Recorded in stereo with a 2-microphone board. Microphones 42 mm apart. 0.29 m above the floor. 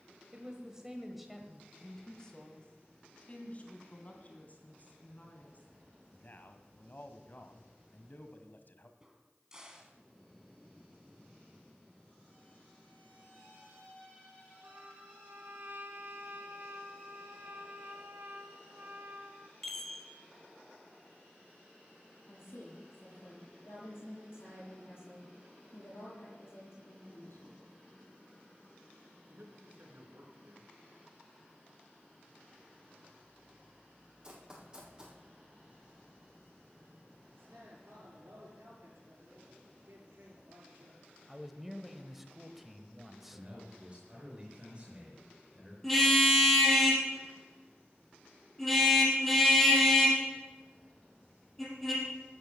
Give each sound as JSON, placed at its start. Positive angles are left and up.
{"t": 0.3, "sound": "a woman speaking", "side_deg": -25, "distance_m": 1.5}
{"t": 6.1, "sound": "a man speaking", "side_deg": 50, "distance_m": 1.5}
{"t": 9.0, "sound": "a crack", "side_deg": -15, "distance_m": 2.0}
{"t": 14.6, "sound": "a trumpet", "side_deg": -60, "distance_m": 1.2}
{"t": 19.6, "sound": "a chime", "side_deg": 10, "distance_m": 1.6}
{"t": 22.3, "sound": "a woman speaking", "side_deg": 75, "distance_m": 8.0}
{"t": 29.3, "sound": "a man speaking", "side_deg": -60, "distance_m": 3.5}
{"t": 34.2, "sound": "running footsteps", "side_deg": -20, "distance_m": 5.5}
{"t": 37.3, "sound": "a man speaking", "side_deg": -75, "distance_m": 7.0}
{"t": 41.3, "sound": "a man speaking", "side_deg": -5, "distance_m": 1.1}
{"t": 43.3, "sound": "a man speaking", "side_deg": -25, "distance_m": 5.0}
{"t": 45.8, "sound": "a car horn", "side_deg": 5, "distance_m": 4.0}